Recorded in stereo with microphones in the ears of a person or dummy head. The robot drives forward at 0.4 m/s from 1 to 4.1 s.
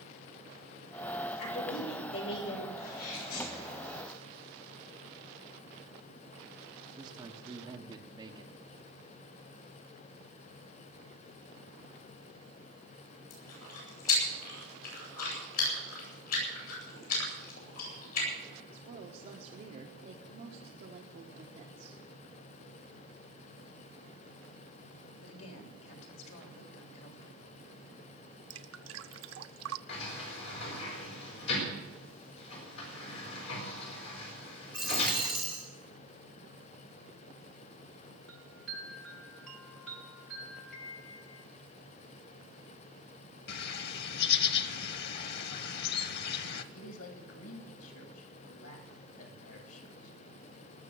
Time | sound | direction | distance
1.4 | a woman speaking | 70° left (ahead or behind) | 6 m
2.8 | a sneeze | 85° left | 9 m
7.0 | a man speaking | 20° right (ahead or behind) | 1.3 m
13.3 | chewing | 80° left | 8.5 m
18.7 | a woman speaking | 40° right (ahead or behind) | 1.2 m
25.2 | a woman speaking | 75° left (ahead or behind) | 3 m
28.5 | dripping | 75° right (ahead or behind) | 0.6 m
29.9 | a sliding door | 60° left (ahead or behind) | 5 m
34.7 | a dropped coin | 20° left (ahead or behind) | 2.5 m
38.3 | a chime | centre (ahead or behind) | 1.8 m
43.5 | a bird | 65° left (ahead or behind) | 1.0 m
46.7 | a man speaking | 85° left | 3 m